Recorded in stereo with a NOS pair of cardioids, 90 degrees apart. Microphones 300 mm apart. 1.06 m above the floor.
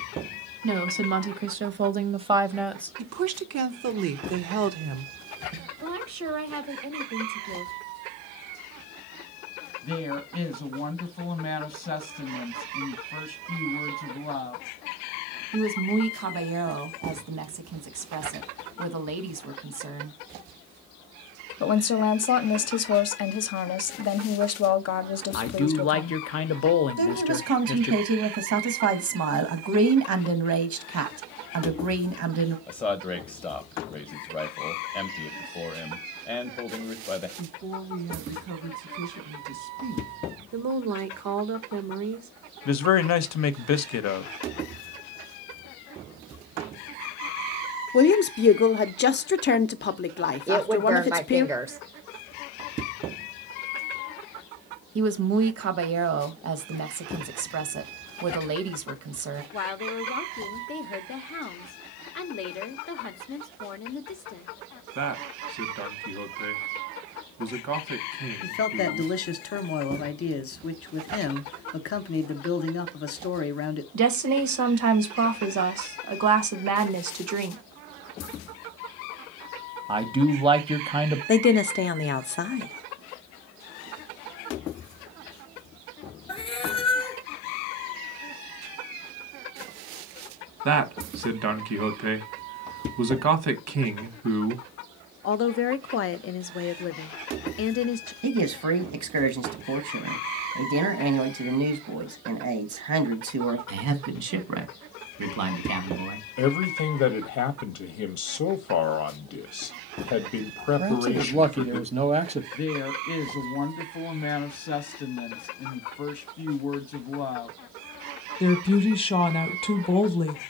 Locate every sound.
0.6 s a woman speaking: 65° right, 1.1 m; by 2.9 s 5° left, 0.8 m
3.0 s a woman speaking: 55° right, 0.7 m
5.8 s a woman speaking: 65° right, 1.0 m
9.8 s a woman speaking: 25° left, 1.0 m
15.5 s a woman speaking: 55° right, 1.0 m
21.6 s a woman speaking: 50° left, 0.7 m
25.3 s a man speaking: 50° left, 0.6 m
27.0 s a woman speaking: 65° right, 1.1 m
32.7 s a man speaking: 20° left, 0.8 m
37.4 s a woman speaking: 70° right, 1.2 m
40.5 s a woman speaking: 65° right, 0.8 m
42.6 s a man speaking: 60° left, 0.7 m
47.9 s a woman speaking: 35° left, 0.6 m
50.5 s a woman speaking: 10° right, 0.6 m
55.0 s a woman speaking: 50° right, 0.9 m
59.5 s a woman speaking: 40° left, 0.6 m
65.0 s a man speaking: 70° right, 1.2 m
68.4 s a man speaking: 50° left, 0.8 m
73.9 s a woman speaking: 70° right, 1.1 m
79.9 s a man speaking: 15° right, 0.8 m
81.3 s a woman speaking: 35° left, 0.6 m
86.3 s a cat meowing: 20° left, 0.6 m
90.7 s a man speaking: 60° right, 1.1 m
95.2 s a woman speaking: 45° left, 0.5 m
98.2 s a man speaking: 70° right, 1.2 m
103.7 s a man speaking: 70° right, 1.3 m
106.4 s a man speaking: 65° left, 0.7 m
110.8 s a man speaking: 20° right, 0.8 m
112.5 s a woman speaking: 65° left, 0.8 m
118.4 s a woman speaking: 20° left, 0.9 m